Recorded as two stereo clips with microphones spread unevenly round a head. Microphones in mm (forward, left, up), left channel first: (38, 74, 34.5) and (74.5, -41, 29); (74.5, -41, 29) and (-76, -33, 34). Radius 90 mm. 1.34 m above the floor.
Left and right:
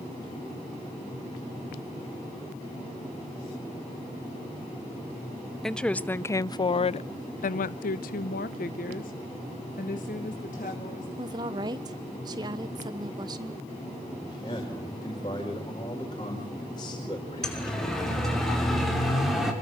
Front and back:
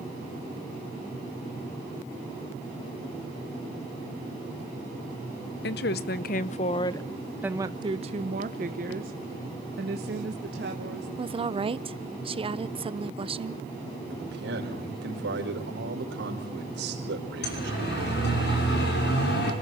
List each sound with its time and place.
5.6 s a woman speaking: 20° left, 0.9 m; by 11.1 s 150° left, 2 m
11.2 s a woman speaking: 130° right, 1.0 m
14.1 s a man speaking: 175° left, 5 m
17.4 s a siren: 20° left, 9 m; by 19.5 s 15° left, 6 m